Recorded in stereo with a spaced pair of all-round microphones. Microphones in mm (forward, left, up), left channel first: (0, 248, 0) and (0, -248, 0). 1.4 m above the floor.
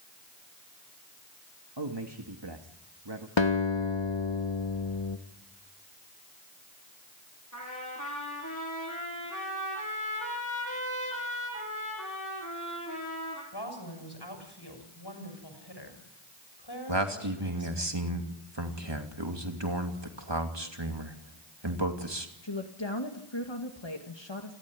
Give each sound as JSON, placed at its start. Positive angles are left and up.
{"t": 1.8, "sound": "a man speaking", "side_deg": -55, "distance_m": 2.0}
{"t": 3.4, "sound": "a guitar", "side_deg": 60, "distance_m": 1.3}
{"t": 7.5, "sound": "a trumpet", "side_deg": 35, "distance_m": 9.5}
{"t": 13.5, "sound": "a woman speaking", "side_deg": 55, "distance_m": 7.0}
{"t": 16.9, "sound": "a man speaking", "side_deg": -55, "distance_m": 3.0}
{"t": 22.4, "sound": "a woman speaking", "side_deg": 60, "distance_m": 2.5}